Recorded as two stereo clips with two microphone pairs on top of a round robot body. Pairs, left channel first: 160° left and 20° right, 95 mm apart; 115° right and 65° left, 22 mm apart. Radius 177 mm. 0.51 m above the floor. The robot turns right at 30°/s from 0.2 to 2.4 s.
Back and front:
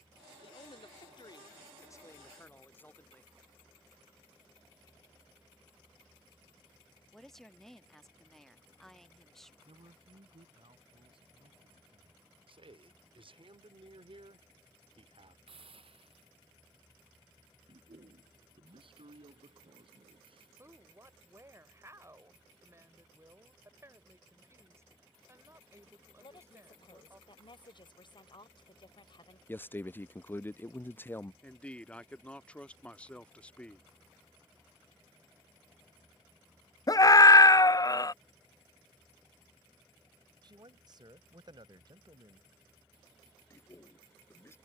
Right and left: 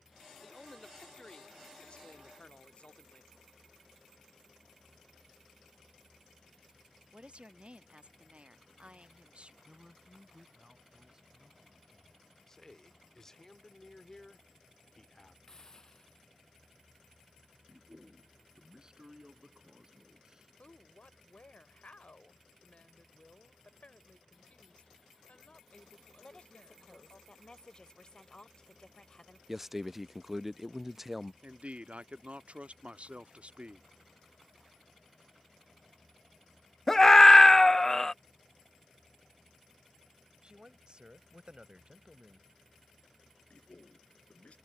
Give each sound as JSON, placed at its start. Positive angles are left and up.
{"t": 0.4, "sound": "a man speaking", "azimuth_deg": 165}
{"t": 7.1, "sound": "a woman speaking", "azimuth_deg": 70}
{"t": 9.7, "sound": "a man speaking", "azimuth_deg": 5}
{"t": 12.5, "sound": "a man speaking", "azimuth_deg": -40}
{"t": 15.5, "sound": "a hiss", "azimuth_deg": -45}
{"t": 17.7, "sound": "a man speaking", "azimuth_deg": 10}
{"t": 20.6, "sound": "a woman speaking", "azimuth_deg": -85}
{"t": 26.2, "sound": "a woman speaking", "azimuth_deg": -170}
{"t": 29.5, "sound": "a man speaking", "azimuth_deg": 125}
{"t": 31.4, "sound": "a man speaking", "azimuth_deg": 80}
{"t": 36.9, "sound": "a scream", "azimuth_deg": 180}
{"t": 40.4, "sound": "a man speaking", "azimuth_deg": 20}
{"t": 43.5, "sound": "a man speaking", "azimuth_deg": -140}